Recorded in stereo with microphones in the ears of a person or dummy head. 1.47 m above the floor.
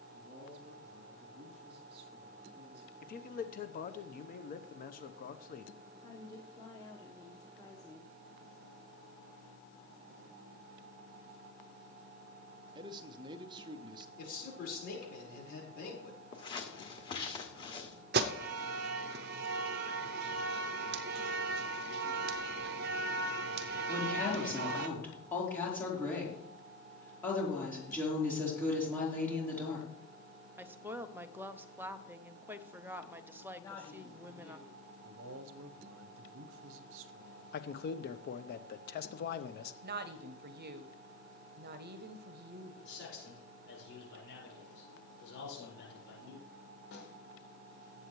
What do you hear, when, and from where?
0.1 s a man speaking: 30° right (ahead or behind), 3.5 m
3.0 s a man speaking: 35° left (ahead or behind), 1.0 m
6.0 s a woman speaking: 15° left (ahead or behind), 1.2 m
12.8 s a man speaking: 20° right (ahead or behind), 0.8 m
14.2 s a man speaking: 55° left (ahead or behind), 5 m
16.3 s scissors: 25° left (ahead or behind), 1.7 m
18.1 s an alarm: 55° right (ahead or behind), 0.6 m
23.9 s a woman speaking: 15° left (ahead or behind), 4 m
30.6 s a woman speaking: 5° right (ahead or behind), 0.8 m
33.6 s a woman speaking: 15° left (ahead or behind), 6 m
35.0 s a man speaking: 65° right (ahead or behind), 0.9 m
37.5 s a man speaking: 40° left (ahead or behind), 0.9 m
39.8 s a woman speaking: 50° right (ahead or behind), 0.8 m
42.8 s a man speaking: 70° left (ahead or behind), 5.5 m
46.9 s a snare drum: 80° left, 4 m